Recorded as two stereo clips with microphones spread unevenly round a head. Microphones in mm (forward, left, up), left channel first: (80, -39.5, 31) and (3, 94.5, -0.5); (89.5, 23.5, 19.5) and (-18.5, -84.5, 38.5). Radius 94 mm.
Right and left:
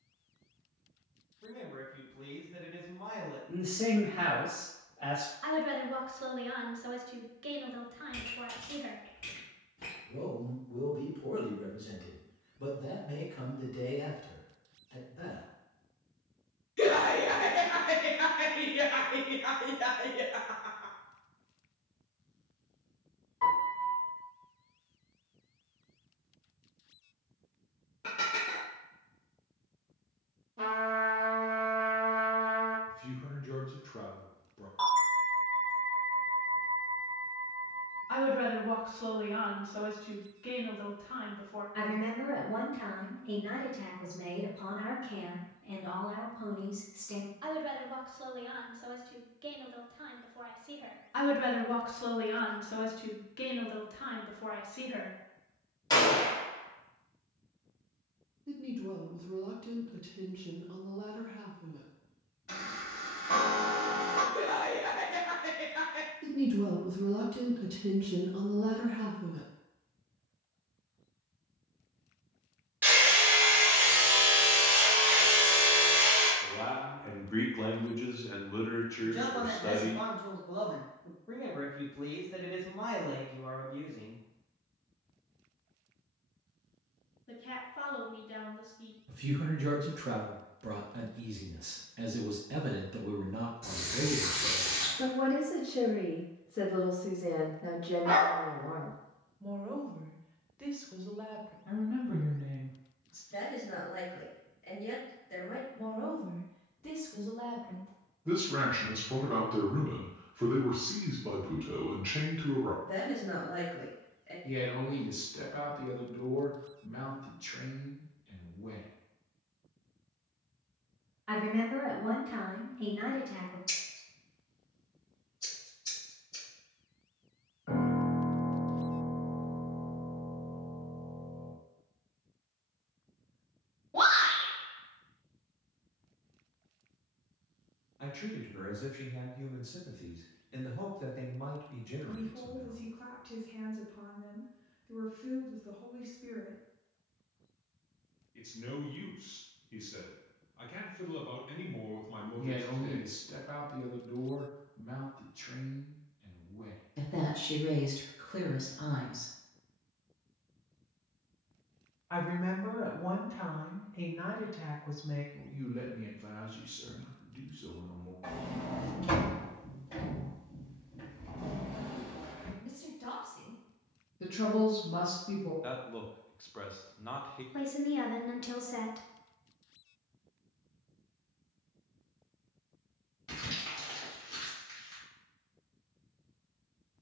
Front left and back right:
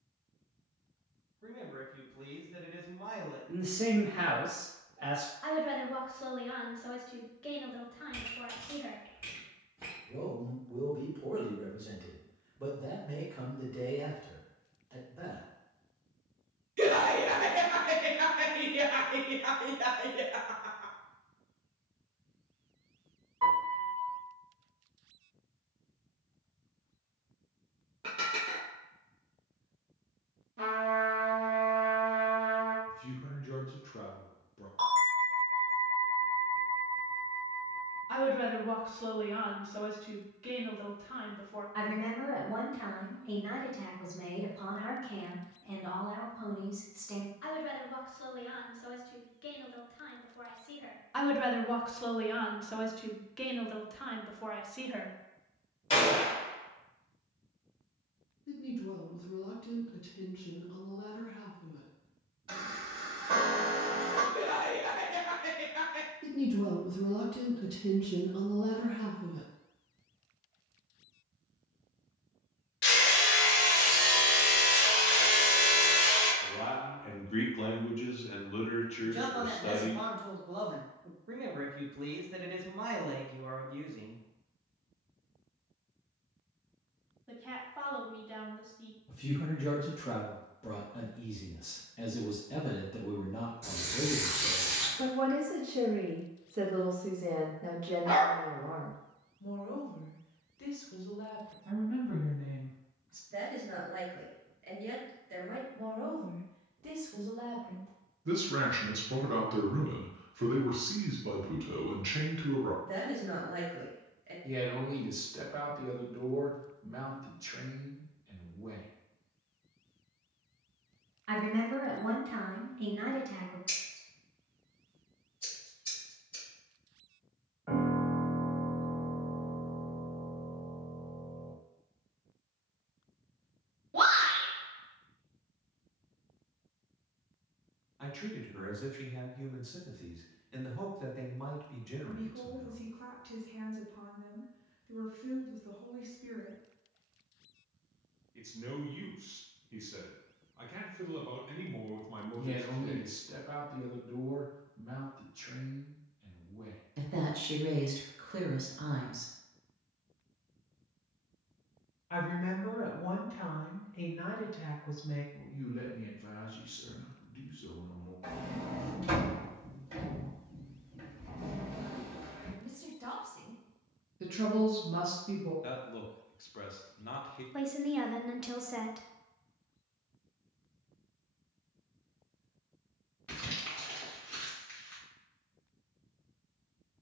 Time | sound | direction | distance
1.4 | a man speaking | 110° right | 1.6 m
3.5 | a man speaking | 125° right | 1.1 m
5.4 | a woman speaking | 130° left | 0.5 m
8.1 | a pop | 70° right | 1.3 m
10.1 | a man speaking | 55° right | 1.3 m
16.8 | laughter | 100° right | 0.7 m
23.4 | a piano | 85° right | 1.7 m
28.0 | dishes clattering | 95° right | 0.8 m
30.6 | a trumpet | 175° right | 0.6 m
32.9 | a man speaking | straight ahead | 0.6 m
34.8 | a bell | 110° right | 1.9 m
38.1 | a woman speaking | 90° right | 1.2 m
41.7 | a woman speaking | 50° right | 1.2 m
47.4 | a woman speaking | 55° left | 0.7 m
51.1 | a woman speaking | 45° right | 0.7 m
55.9 | a gunshot | 10° right | 0.8 m
58.5 | a woman speaking | 60° left | 0.5 m
62.5 | a chime | 85° right | 1.4 m
64.3 | laughter | 95° right | 0.9 m
66.2 | a woman speaking | 150° left | 0.9 m
72.8 | hammering | 40° left | 0.7 m
76.4 | a man speaking | 15° left | 0.7 m
79.0 | a man speaking | 80° right | 1.0 m
81.3 | a man speaking | 130° right | 0.5 m
87.3 | a woman speaking | 55° right | 1.5 m
89.1 | a man speaking | 110° left | 0.6 m
93.6 | a running tap | 100° right | 1.2 m
95.0 | a woman speaking | 100° right | 0.8 m
98.0 | a dog barking | 25° left | 0.8 m
99.4 | a woman speaking | 35° left | 0.7 m
101.7 | a woman speaking | 105° right | 1.5 m
103.3 | a woman speaking | 110° right | 1.2 m
105.8 | a woman speaking | 100° right | 1.2 m
108.2 | a man speaking | 155° right | 0.6 m
112.8 | a woman speaking | 115° right | 0.8 m
114.4 | a man speaking | 65° right | 1.1 m
121.3 | a woman speaking | 160° right | 0.7 m
123.7 | scissors | 35° right | 1.4 m
127.7 | a piano | 60° right | 1.4 m
133.9 | a shout | 170° right | 0.9 m
138.0 | a man speaking | 40° right | 1.2 m
142.1 | a woman speaking | 155° right | 0.8 m
148.3 | a man speaking | 70° right | 0.6 m
152.4 | a man speaking | 65° right | 0.9 m
157.0 | a woman speaking | 110° right | 0.8 m
162.1 | a woman speaking | 5° left | 0.7 m
165.3 | a man speaking | 40° left | 0.6 m
168.2 | a sliding door | 105° right | 1.5 m
172.6 | a woman speaking | 60° right | 1.0 m
174.2 | a woman speaking | 110° right | 0.7 m
175.6 | a man speaking | 25° left | 0.5 m
177.5 | a woman speaking | 45° right | 0.6 m
183.3 | crumpling | 35° right | 1.4 m